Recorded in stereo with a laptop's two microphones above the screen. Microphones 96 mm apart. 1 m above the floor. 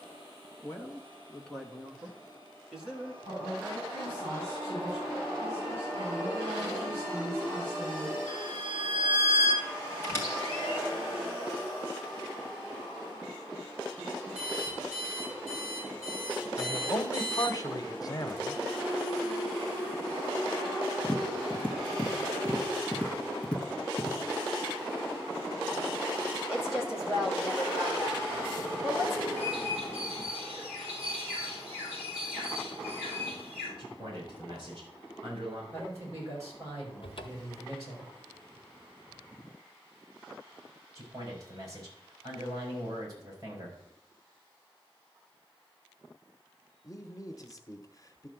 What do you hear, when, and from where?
0.6 s a man speaking: 25° left (ahead or behind), 1.0 m; by 3.1 s 10° right (ahead or behind), 2.5 m
3.2 s a woman speaking: 25° right (ahead or behind), 6.5 m
8.3 s a violin: 50° right (ahead or behind), 2.5 m
10.0 s a squeak: 25° left (ahead or behind), 2.5 m
14.3 s an alarm clock: 40° right (ahead or behind), 5.5 m
16.6 s a man speaking: 40° left (ahead or behind), 1.0 m
21.0 s tapping: 10° left (ahead or behind), 1.1 m
26.5 s a woman speaking: 5° right (ahead or behind), 2 m
29.4 s a bird: 20° right (ahead or behind), 4.5 m
33.8 s a man speaking: 50° right (ahead or behind), 5 m
35.7 s a man speaking: 30° right (ahead or behind), 4.5 m
37.0 s a cupboard door: 60° left (ahead or behind), 0.9 m
41.0 s a man speaking: 35° right (ahead or behind), 4.5 m
46.8 s a man speaking: 35° left (ahead or behind), 1.1 m